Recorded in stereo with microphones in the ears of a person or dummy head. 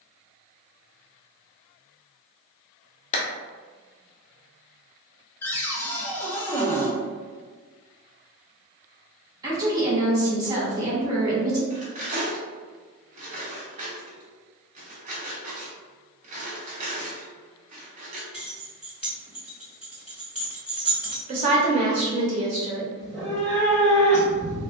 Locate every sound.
3.1 s a clap: 40° left (ahead or behind), 0.6 m
5.4 s a cupboard door: 10° left (ahead or behind), 0.6 m
9.4 s a woman speaking: 20° right (ahead or behind), 1.5 m
11.7 s cutlery clinking: 45° right (ahead or behind), 1.2 m
18.3 s keys jangling: 5° right (ahead or behind), 1.5 m
21.3 s a woman speaking: 30° right (ahead or behind), 0.7 m
23.0 s a cat meowing: centre (ahead or behind), 1.3 m